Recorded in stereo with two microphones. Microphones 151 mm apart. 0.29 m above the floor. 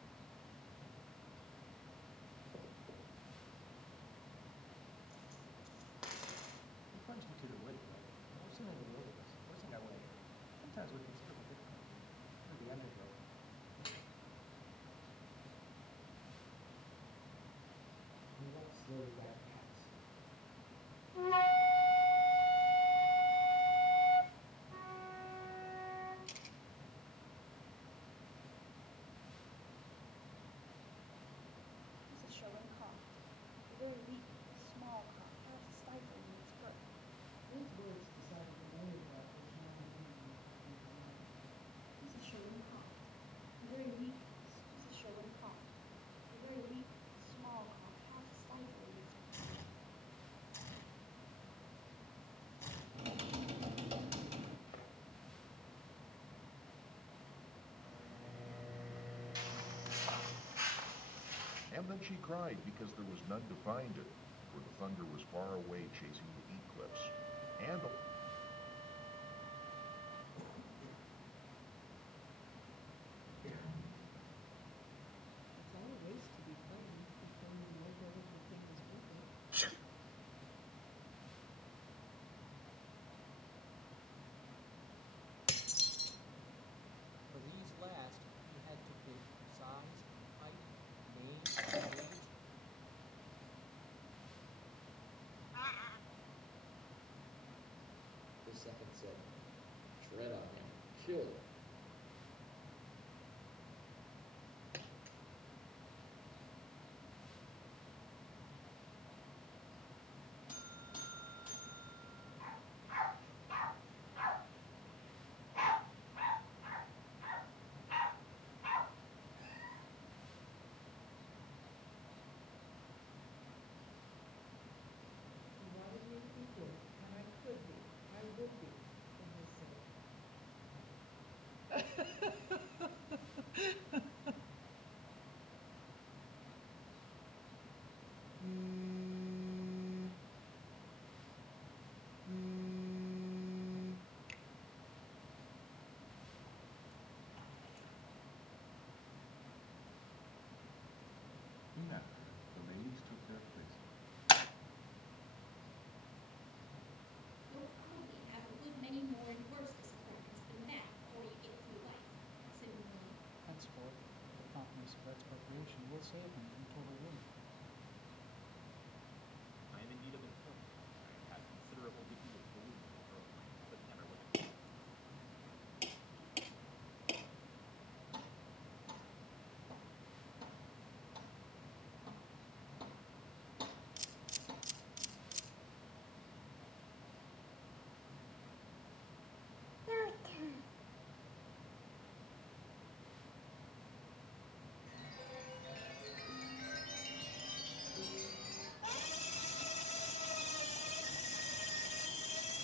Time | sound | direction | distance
2.5 | a dropped coin | 5° right (ahead or behind) | 5.5 m
6.9 | a man speaking | 25° left (ahead or behind) | 1.6 m
13.8 | dripping | 35° left (ahead or behind) | 3 m
18.4 | a man speaking | 55° left (ahead or behind) | 6 m
21.1 | a flute | 35° left (ahead or behind) | 0.7 m
24.7 | a flute | 20° right (ahead or behind) | 3 m
26.3 | a camera shutter | 65° left (ahead or behind) | 1.2 m
32.1 | a woman speaking | 40° right (ahead or behind) | 1.2 m
37.5 | a woman speaking | 40° left (ahead or behind) | 7 m
42.0 | a woman speaking | 45° left (ahead or behind) | 4.5 m
44.7 | a woman speaking | 40° right (ahead or behind) | 2.5 m
49.3 | tearing paper | 15° left (ahead or behind) | 3 m
52.9 | typing on a keyboard | 45° right (ahead or behind) | 1.0 m
54.7 | a thud | 30° left (ahead or behind) | 9 m
57.8 | a microwave | 5° right (ahead or behind) | 1.4 m
59.4 | footsteps | 30° right (ahead or behind) | 4 m
61.7 | a man speaking | 10° right (ahead or behind) | 1.1 m
66.9 | a flute | 40° right (ahead or behind) | 0.8 m
70.3 | a cough | 80° left | 8.5 m
75.6 | a woman speaking | 70° left (ahead or behind) | 2.5 m
79.5 | a sneeze | 15° right (ahead or behind) | 0.9 m
85.5 | dishes clattering | 40° left (ahead or behind) | 0.9 m
87.3 | a man speaking | 25° right (ahead or behind) | 1.2 m
91.5 | breaking glass | 5° right (ahead or behind) | 1.7 m
95.5 | a cat meowing | 20° left (ahead or behind) | 0.6 m
98.5 | a man speaking | 30° right (ahead or behind) | 5 m
104.7 | a dropped coin | 15° right (ahead or behind) | 1.5 m
110.5 | a buzzer | 60° left (ahead or behind) | 10 m
112.4 | a dog barking | 55° left (ahead or behind) | 9.5 m
119.4 | a cat meowing | 65° left (ahead or behind) | 6 m
125.6 | a woman speaking | 10° left (ahead or behind) | 5.5 m
131.7 | a giggle | 65° right (ahead or behind) | 0.7 m
138.4 | a phone buzzing | 10° right (ahead or behind) | 2.5 m
144.3 | a finger snap | 5° left (ahead or behind) | 0.9 m
146.0 | a splash | 40° left (ahead or behind) | 6 m
151.8 | a man speaking | 30° left (ahead or behind) | 1.7 m
154.3 | breaking glass | 35° left (ahead or behind) | 0.7 m
157.5 | a woman speaking | 40° right (ahead or behind) | 5.5 m
163.5 | a man speaking | 40° right (ahead or behind) | 1.3 m
169.7 | a man speaking | 15° left (ahead or behind) | 1.5 m
174.3 | chopping | 45° right (ahead or behind) | 2 m
178.1 | tapping | 30° right (ahead or behind) | 1.9 m
184.0 | a camera shutter | 65° right (ahead or behind) | 0.9 m
189.9 | a child speaking | 15° right (ahead or behind) | 0.6 m
194.9 | a chime | 70° left (ahead or behind) | 4 m
198.8 | a scream | 50° left (ahead or behind) | 2 m